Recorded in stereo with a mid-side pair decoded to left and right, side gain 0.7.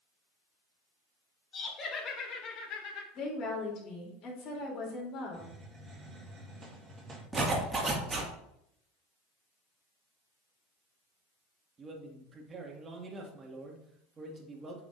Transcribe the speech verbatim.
They rallied me and said I was in love. You have been preparing long enough, my lord, for it to be welcome.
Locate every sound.
1.5 s laughter: 35° left, 2.5 m; by 3.0 s 60° left, 1.9 m
3.1 s a woman speaking: 50° left, 3 m
5.3 s a hiss: 20° right, 2 m
7.3 s a zipper: 20° right, 1.8 m
11.8 s a man speaking: 30° right, 1.7 m